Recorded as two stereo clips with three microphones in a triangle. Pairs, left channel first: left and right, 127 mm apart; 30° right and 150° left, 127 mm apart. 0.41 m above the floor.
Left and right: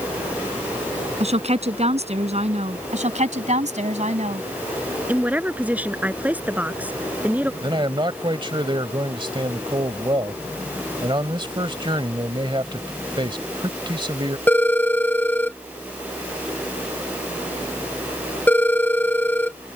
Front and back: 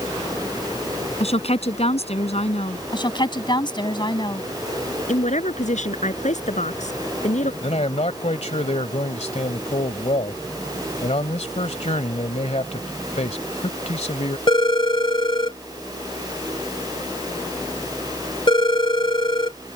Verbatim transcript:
I shall catch it downstairs, I know. I shall catch it downstairs, I know. In whatever position I place the box, the needle... Then I am not quite sure they are going to stand the cold well, and on this first journey they may have to face pretty severe...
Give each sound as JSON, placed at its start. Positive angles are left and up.
{"t": 1.2, "sound": "a woman speaking", "azimuth_deg": -60}
{"t": 2.9, "sound": "a woman speaking", "azimuth_deg": -80}
{"t": 5.1, "sound": "a woman speaking", "azimuth_deg": -15}
{"t": 7.6, "sound": "a man speaking", "azimuth_deg": -45}
{"t": 14.5, "sound": "a phone ringing", "azimuth_deg": 15}